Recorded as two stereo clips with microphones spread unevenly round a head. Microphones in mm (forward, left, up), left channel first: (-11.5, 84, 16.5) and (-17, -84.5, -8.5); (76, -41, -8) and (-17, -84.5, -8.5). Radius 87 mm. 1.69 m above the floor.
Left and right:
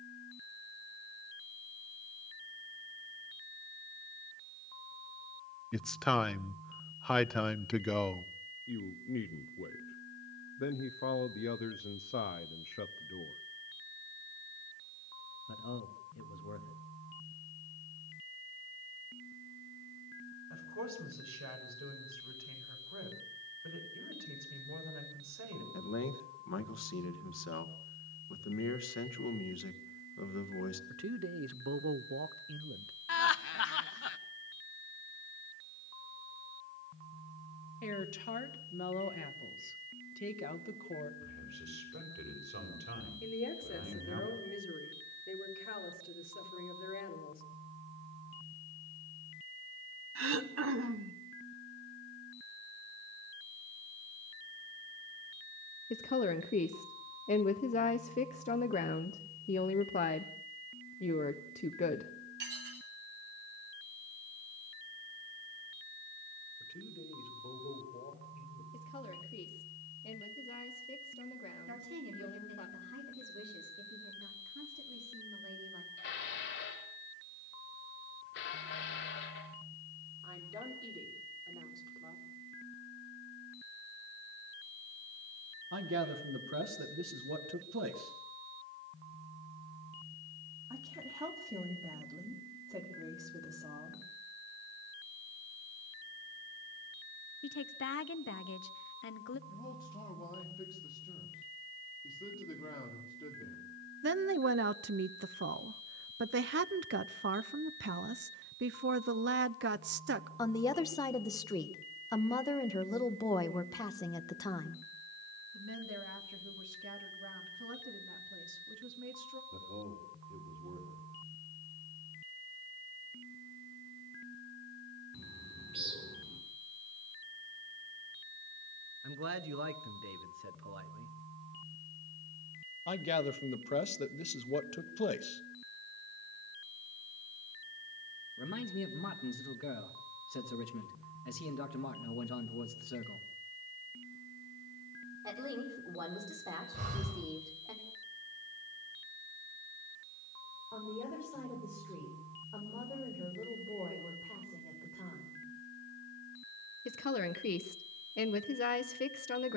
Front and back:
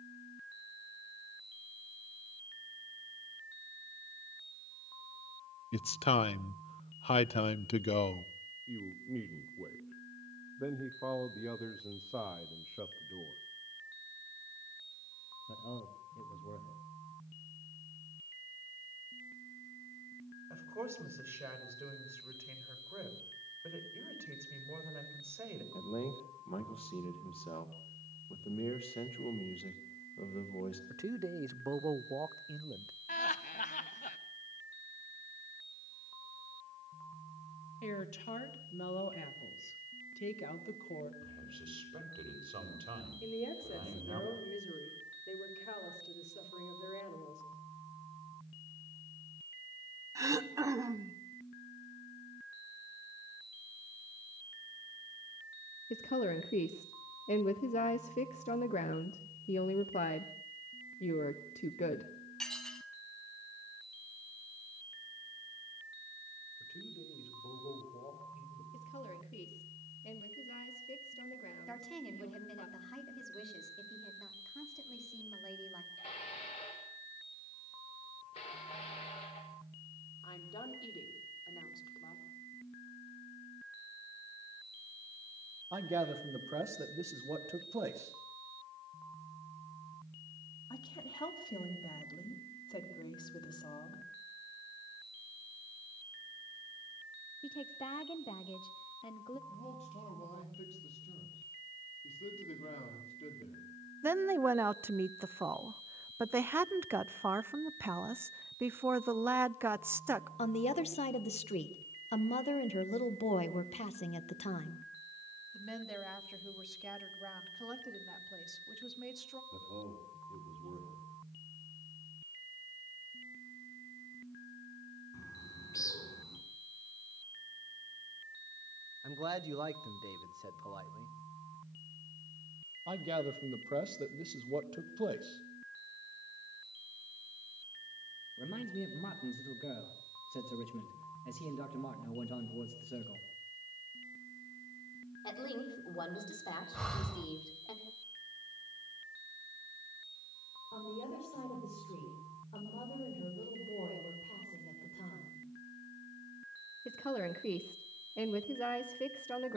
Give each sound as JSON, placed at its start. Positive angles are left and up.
{"t": 5.7, "sound": "a man speaking", "azimuth_deg": 0, "distance_m": 0.5}
{"t": 8.7, "sound": "a man speaking", "azimuth_deg": 120, "distance_m": 0.7}
{"t": 15.5, "sound": "a man speaking", "azimuth_deg": 75, "distance_m": 1.0}
{"t": 20.5, "sound": "a woman speaking", "azimuth_deg": -90, "distance_m": 6.0}
{"t": 25.7, "sound": "a man speaking", "azimuth_deg": 80, "distance_m": 1.9}
{"t": 30.9, "sound": "a man speaking", "azimuth_deg": -95, "distance_m": 0.7}
{"t": 33.1, "sound": "laughter", "azimuth_deg": 60, "distance_m": 1.0}
{"t": 37.8, "sound": "a woman speaking", "azimuth_deg": 40, "distance_m": 2.0}
{"t": 41.2, "sound": "a man speaking", "azimuth_deg": -120, "distance_m": 6.0}
{"t": 43.2, "sound": "a woman speaking", "azimuth_deg": 45, "distance_m": 4.5}
{"t": 50.1, "sound": "throat clearing", "azimuth_deg": -95, "distance_m": 1.5}
{"t": 55.9, "sound": "a woman speaking", "azimuth_deg": 40, "distance_m": 0.9}
{"t": 62.4, "sound": "dishes clattering", "azimuth_deg": -60, "distance_m": 3.0}
{"t": 66.6, "sound": "a man speaking", "azimuth_deg": 40, "distance_m": 6.0}
{"t": 68.7, "sound": "a woman speaking", "azimuth_deg": 30, "distance_m": 3.0}
{"t": 71.7, "sound": "a woman speaking", "azimuth_deg": -60, "distance_m": 4.5}
{"t": 76.0, "sound": "dishes clattering", "azimuth_deg": 70, "distance_m": 3.0}
{"t": 80.2, "sound": "a woman speaking", "azimuth_deg": -20, "distance_m": 5.0}
{"t": 85.7, "sound": "a man speaking", "azimuth_deg": -95, "distance_m": 2.0}
{"t": 90.7, "sound": "a woman speaking", "azimuth_deg": -20, "distance_m": 3.5}
{"t": 97.4, "sound": "a woman speaking", "azimuth_deg": 80, "distance_m": 1.1}
{"t": 99.5, "sound": "a man speaking", "azimuth_deg": 20, "distance_m": 4.0}
{"t": 104.0, "sound": "a woman speaking", "azimuth_deg": -90, "distance_m": 0.6}
{"t": 110.4, "sound": "a woman speaking", "azimuth_deg": 20, "distance_m": 1.3}
{"t": 115.5, "sound": "a woman speaking", "azimuth_deg": -65, "distance_m": 3.0}
{"t": 119.5, "sound": "a man speaking", "azimuth_deg": -140, "distance_m": 3.0}
{"t": 125.1, "sound": "a bird", "azimuth_deg": -30, "distance_m": 4.0}
{"t": 129.0, "sound": "a man speaking", "azimuth_deg": -105, "distance_m": 1.4}
{"t": 132.9, "sound": "a man speaking", "azimuth_deg": 140, "distance_m": 1.1}
{"t": 138.4, "sound": "a man speaking", "azimuth_deg": 80, "distance_m": 2.5}
{"t": 145.2, "sound": "a woman speaking", "azimuth_deg": -20, "distance_m": 6.0}
{"t": 146.7, "sound": "breathing", "azimuth_deg": -55, "distance_m": 2.0}
{"t": 150.7, "sound": "a woman speaking", "azimuth_deg": 10, "distance_m": 7.0}
{"t": 156.8, "sound": "a woman speaking", "azimuth_deg": 100, "distance_m": 1.0}